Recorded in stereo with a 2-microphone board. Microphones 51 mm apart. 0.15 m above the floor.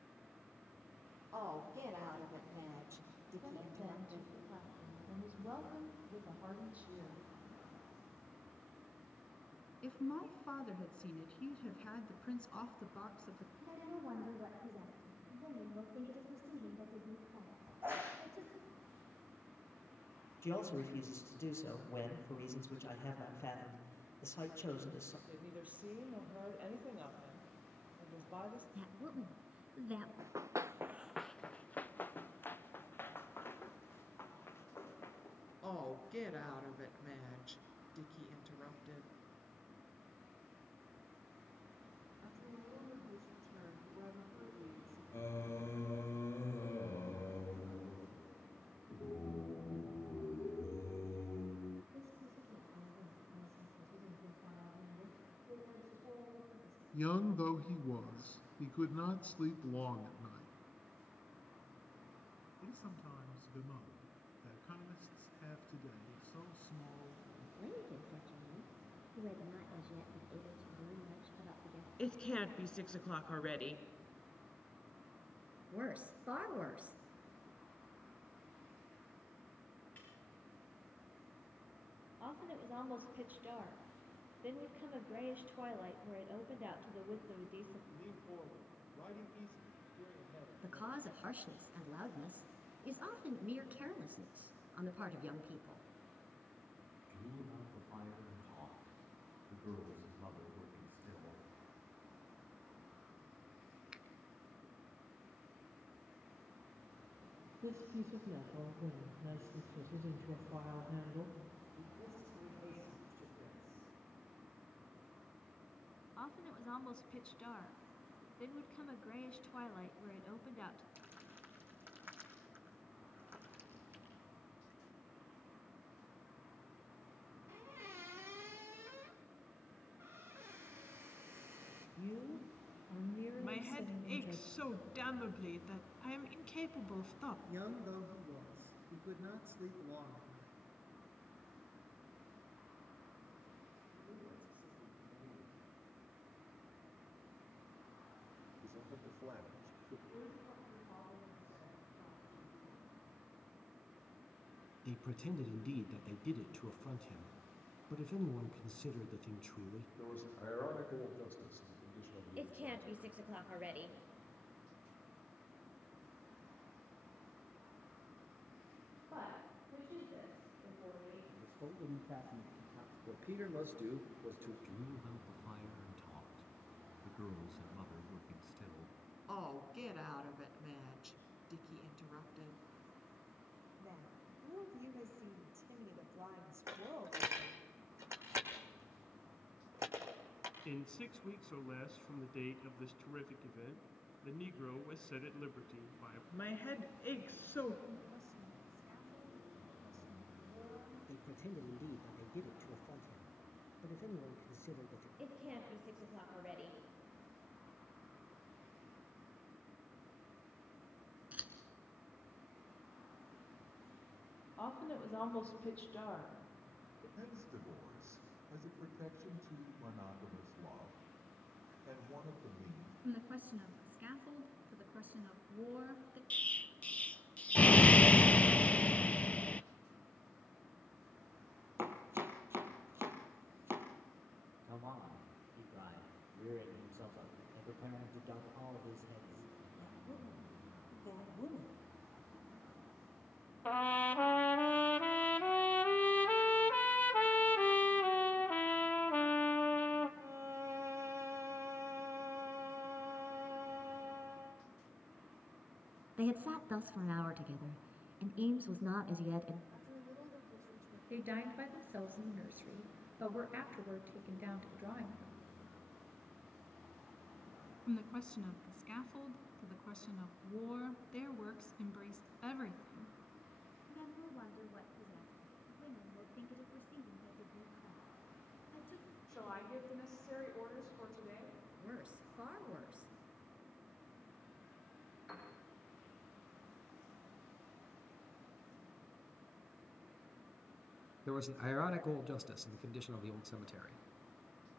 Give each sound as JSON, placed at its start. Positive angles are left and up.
{"t": 1.3, "sound": "a woman speaking", "side_deg": -70, "distance_m": 4.5}
{"t": 3.4, "sound": "a woman speaking", "side_deg": -30, "distance_m": 5.0}
{"t": 9.8, "sound": "a woman speaking", "side_deg": 20, "distance_m": 1.6}
{"t": 13.6, "sound": "a woman speaking", "side_deg": -80, "distance_m": 6.5}
{"t": 17.7, "sound": "a crack", "side_deg": -45, "distance_m": 9.0}
{"t": 20.4, "sound": "a man speaking", "side_deg": 55, "distance_m": 5.0}
{"t": 25.3, "sound": "a woman speaking", "side_deg": -30, "distance_m": 3.5}
{"t": 28.8, "sound": "a woman speaking", "side_deg": -30, "distance_m": 1.6}
{"t": 30.2, "sound": "running footsteps", "side_deg": -80, "distance_m": 0.9}
{"t": 35.6, "sound": "a woman speaking", "side_deg": 5, "distance_m": 1.9}
{"t": 42.2, "sound": "a woman speaking", "side_deg": -80, "distance_m": 8.0}
{"t": 45.1, "sound": "singing", "side_deg": 65, "distance_m": 0.5}
{"t": 51.9, "sound": "a woman speaking", "side_deg": -70, "distance_m": 7.0}
{"t": 56.9, "sound": "a man speaking", "side_deg": 30, "distance_m": 1.1}
{"t": 62.6, "sound": "a man speaking", "side_deg": 30, "distance_m": 1.7}
{"t": 67.6, "sound": "a woman speaking", "side_deg": -20, "distance_m": 2.0}
{"t": 72.0, "sound": "a woman speaking", "side_deg": 20, "distance_m": 1.7}
{"t": 75.7, "sound": "a woman speaking", "side_deg": -30, "distance_m": 2.5}
{"t": 80.0, "sound": "a snare drum", "side_deg": 30, "distance_m": 9.5}
{"t": 82.2, "sound": "a woman speaking", "side_deg": -35, "distance_m": 3.0}
{"t": 87.9, "sound": "a man speaking", "side_deg": 25, "distance_m": 4.0}
{"t": 90.6, "sound": "a woman speaking", "side_deg": -35, "distance_m": 1.8}
{"t": 97.1, "sound": "a man speaking", "side_deg": -40, "distance_m": 9.0}
{"t": 103.9, "sound": "a finger snap", "side_deg": -15, "distance_m": 1.0}
{"t": 107.6, "sound": "a woman speaking", "side_deg": -75, "distance_m": 3.5}
{"t": 111.8, "sound": "a man speaking", "side_deg": -75, "distance_m": 10.0}
{"t": 116.2, "sound": "a woman speaking", "side_deg": 20, "distance_m": 1.1}
{"t": 121.0, "sound": "crumpling", "side_deg": -45, "distance_m": 5.5}
{"t": 127.5, "sound": "a squeak", "side_deg": -50, "distance_m": 3.5}
{"t": 132.0, "sound": "a woman speaking", "side_deg": 55, "distance_m": 2.5}
{"t": 133.4, "sound": "a woman speaking", "side_deg": 15, "distance_m": 1.2}
{"t": 137.5, "sound": "a man speaking", "side_deg": -50, "distance_m": 2.5}
{"t": 143.9, "sound": "a man speaking", "side_deg": -30, "distance_m": 8.0}
{"t": 148.6, "sound": "a man speaking", "side_deg": -60, "distance_m": 6.0}
{"t": 150.1, "sound": "a woman speaking", "side_deg": 40, "distance_m": 8.5}
{"t": 154.8, "sound": "a man speaking", "side_deg": 15, "distance_m": 1.5}
{"t": 160.0, "sound": "a man speaking", "side_deg": 35, "distance_m": 7.5}
{"t": 162.4, "sound": "a woman speaking", "side_deg": -30, "distance_m": 2.5}
{"t": 169.1, "sound": "a woman speaking", "side_deg": -50, "distance_m": 10.0}
{"t": 171.3, "sound": "a man speaking", "side_deg": -45, "distance_m": 2.5}
{"t": 173.1, "sound": "a man speaking", "side_deg": -50, "distance_m": 2.5}
{"t": 174.6, "sound": "a man speaking", "side_deg": -5, "distance_m": 1.5}
{"t": 179.3, "sound": "a woman speaking", "side_deg": -10, "distance_m": 1.8}
{"t": 183.8, "sound": "a woman speaking", "side_deg": -65, "distance_m": 4.0}
{"t": 186.7, "sound": "a dropped coin", "side_deg": -70, "distance_m": 3.5}
{"t": 190.7, "sound": "a man speaking", "side_deg": 15, "distance_m": 1.3}
{"t": 196.3, "sound": "a woman speaking", "side_deg": 45, "distance_m": 2.5}
{"t": 197.8, "sound": "a woman speaking", "side_deg": -80, "distance_m": 8.0}
{"t": 201.1, "sound": "a man speaking", "side_deg": 60, "distance_m": 1.9}
{"t": 205.2, "sound": "a woman speaking", "side_deg": -15, "distance_m": 3.5}
{"t": 211.3, "sound": "scissors", "side_deg": -30, "distance_m": 1.9}
{"t": 214.6, "sound": "a woman speaking", "side_deg": 30, "distance_m": 4.5}
{"t": 217.2, "sound": "a man speaking", "side_deg": -65, "distance_m": 5.0}
{"t": 223.0, "sound": "a woman speaking", "side_deg": -35, "distance_m": 2.0}
{"t": 226.3, "sound": "an explosion", "side_deg": 30, "distance_m": 0.5}
{"t": 231.8, "sound": "chopping", "side_deg": -55, "distance_m": 2.0}
{"t": 234.6, "sound": "a man speaking", "side_deg": -75, "distance_m": 5.5}
{"t": 239.8, "sound": "a woman speaking", "side_deg": 60, "distance_m": 4.5}
{"t": 243.7, "sound": "a trumpet", "side_deg": 35, "distance_m": 1.2}
{"t": 250.2, "sound": "a violin", "side_deg": -70, "distance_m": 3.0}
{"t": 256.2, "sound": "a woman speaking", "side_deg": -35, "distance_m": 1.3}
{"t": 259.7, "sound": "a woman speaking", "side_deg": -75, "distance_m": 6.5}
{"t": 261.1, "sound": "a woman speaking", "side_deg": -40, "distance_m": 3.0}
{"t": 267.9, "sound": "a woman speaking", "side_deg": 15, "distance_m": 1.1}
{"t": 273.9, "sound": "a woman speaking", "side_deg": 40, "distance_m": 1.9}
{"t": 279.3, "sound": "a woman speaking", "side_deg": 10, "distance_m": 7.0}
{"t": 281.8, "sound": "a woman speaking", "side_deg": -25, "distance_m": 2.0}
{"t": 285.3, "sound": "a piano", "side_deg": 0, "distance_m": 7.0}
{"t": 291.3, "sound": "a man speaking", "side_deg": -5, "distance_m": 1.3}